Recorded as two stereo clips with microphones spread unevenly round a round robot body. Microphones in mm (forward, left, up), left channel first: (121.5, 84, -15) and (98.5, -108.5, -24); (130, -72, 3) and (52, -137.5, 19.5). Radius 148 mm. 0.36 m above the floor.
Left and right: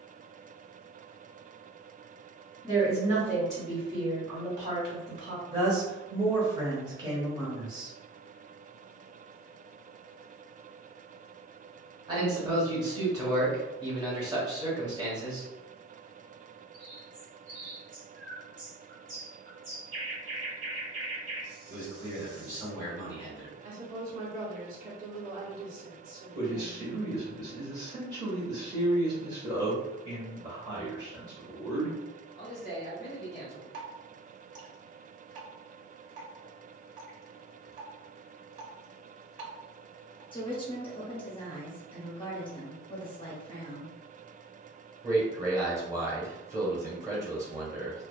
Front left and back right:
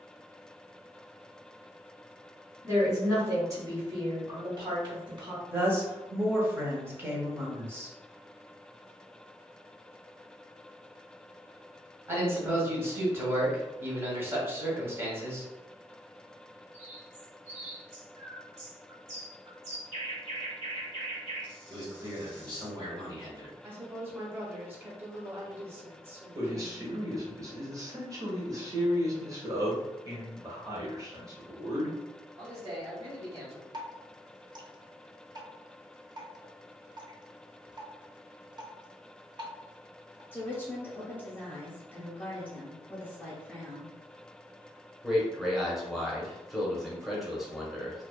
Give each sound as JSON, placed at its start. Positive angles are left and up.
{"t": 2.6, "sound": "a woman speaking", "azimuth_deg": 140, "distance_m": 1.5}
{"t": 5.5, "sound": "a woman speaking", "azimuth_deg": -80, "distance_m": 0.8}
{"t": 12.1, "sound": "a man speaking", "azimuth_deg": -80, "distance_m": 0.9}
{"t": 16.7, "sound": "a bird", "azimuth_deg": -155, "distance_m": 0.6}
{"t": 21.7, "sound": "a man speaking", "azimuth_deg": -175, "distance_m": 1.4}
{"t": 23.6, "sound": "a woman speaking", "azimuth_deg": -70, "distance_m": 0.9}
{"t": 26.4, "sound": "a man speaking", "azimuth_deg": -120, "distance_m": 0.8}
{"t": 32.4, "sound": "a man speaking", "azimuth_deg": 145, "distance_m": 1.2}
{"t": 33.7, "sound": "dripping", "azimuth_deg": -110, "distance_m": 0.6}
{"t": 40.3, "sound": "a woman speaking", "azimuth_deg": 50, "distance_m": 0.9}
{"t": 45.0, "sound": "a man speaking", "azimuth_deg": -35, "distance_m": 1.0}